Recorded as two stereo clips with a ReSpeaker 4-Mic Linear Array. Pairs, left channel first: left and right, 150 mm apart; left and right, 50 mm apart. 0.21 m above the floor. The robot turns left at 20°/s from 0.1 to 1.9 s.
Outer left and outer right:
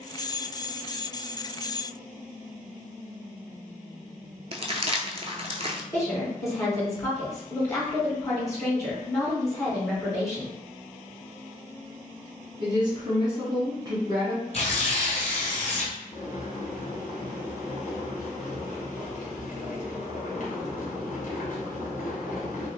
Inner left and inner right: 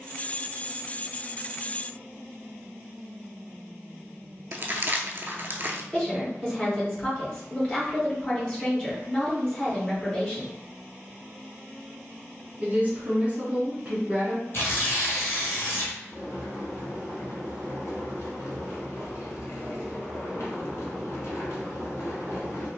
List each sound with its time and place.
4.5 s crumpling: 45° right (ahead or behind), 0.5 m
5.9 s a woman speaking: 20° left (ahead or behind), 1.7 m
12.6 s a woman speaking: 30° right (ahead or behind), 1.7 m
14.5 s tearing paper: 45° left (ahead or behind), 1.5 m
16.1 s boiling: 60° left (ahead or behind), 1.6 m